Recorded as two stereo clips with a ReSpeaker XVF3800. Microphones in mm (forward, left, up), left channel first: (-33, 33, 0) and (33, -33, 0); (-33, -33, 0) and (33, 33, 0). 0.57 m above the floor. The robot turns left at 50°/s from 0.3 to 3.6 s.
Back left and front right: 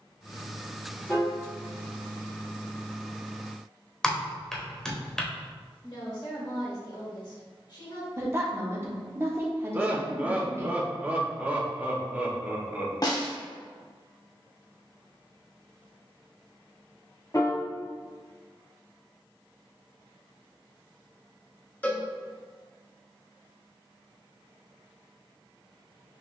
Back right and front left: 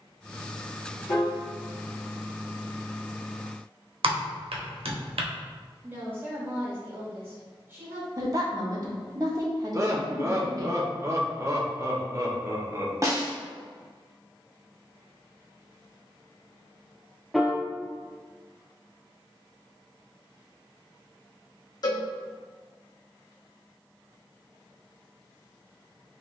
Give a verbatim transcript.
No, Sarah Maud is the oldest. She held, but at that moment, nothing had Uh, distracted her uh, from thinking. uh, uh, uh, uh, uh, uh, uh.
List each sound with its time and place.
1.1 s a piano: 160° right, 1.8 m; by 1.4 s 175° right, 1.8 m
4.0 s typing on a keyboard: 50° left, 0.8 m
5.8 s a woman speaking: 110° left, 1.7 m
8.2 s a woman speaking: 10° left, 0.9 m
9.7 s laughter: 20° left, 0.8 m
13.0 s a snare drum: 95° left, 0.9 m
17.3 s a piano: 135° left, 0.8 m
21.8 s a cowbell: 160° right, 0.7 m